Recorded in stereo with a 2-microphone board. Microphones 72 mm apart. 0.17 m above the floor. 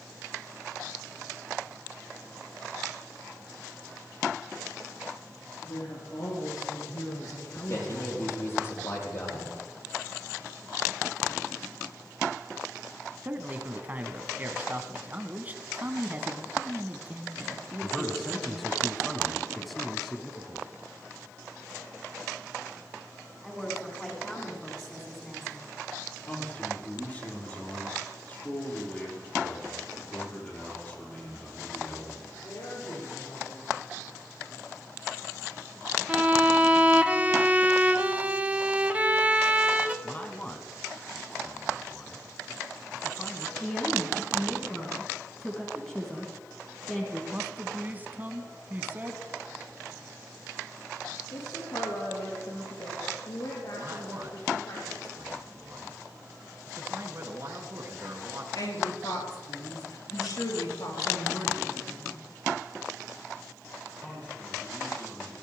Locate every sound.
5.6 s a woman speaking: 70° left (ahead or behind), 5 m; by 8.4 s 50° left (ahead or behind), 2.5 m
7.5 s a man speaking: 45° left (ahead or behind), 6 m
13.2 s a man speaking: 25° right (ahead or behind), 1.1 m
17.8 s a man speaking: centre (ahead or behind), 1.3 m
23.4 s a woman speaking: 5° left (ahead or behind), 8 m
26.2 s a man speaking: 25° left (ahead or behind), 6 m
32.4 s a woman speaking: 55° left (ahead or behind), 7.5 m
36.1 s a violin: 20° right (ahead or behind), 0.8 m
40.0 s a man speaking: 25° left (ahead or behind), 1.4 m
43.6 s a woman speaking: 5° left (ahead or behind), 2.5 m
47.3 s a man speaking: 25° right (ahead or behind), 1.1 m
51.3 s a woman speaking: 70° left (ahead or behind), 4 m
53.8 s a man speaking: 45° right (ahead or behind), 3 m
58.5 s a woman speaking: 70° left (ahead or behind), 4.5 m
64.0 s a man speaking: 25° left (ahead or behind), 8.5 m